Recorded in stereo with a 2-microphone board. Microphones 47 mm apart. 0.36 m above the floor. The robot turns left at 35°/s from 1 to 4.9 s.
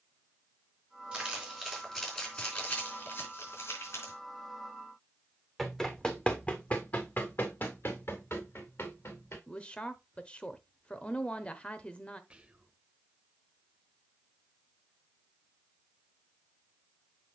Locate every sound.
1.1 s crumpling: 25° right (ahead or behind), 4.5 m; by 4.2 s 70° left (ahead or behind), 4.5 m
5.6 s running footsteps: centre (ahead or behind), 1.3 m; by 9.4 s 65° left (ahead or behind), 3.5 m
9.5 s a woman speaking: 25° left (ahead or behind), 0.9 m
12.3 s whispering: 20° right (ahead or behind), 1.4 m